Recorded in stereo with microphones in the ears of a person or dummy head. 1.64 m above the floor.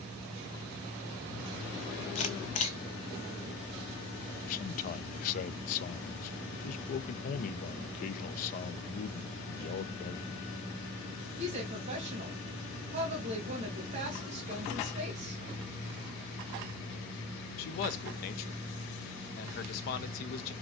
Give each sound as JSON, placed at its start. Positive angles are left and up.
{"t": 2.1, "sound": "a camera shutter", "side_deg": 40, "distance_m": 1.0}
{"t": 4.4, "sound": "a man speaking", "side_deg": 50, "distance_m": 0.5}
{"t": 11.4, "sound": "a woman speaking", "side_deg": -35, "distance_m": 2.0}
{"t": 17.6, "sound": "a man speaking", "side_deg": 55, "distance_m": 0.9}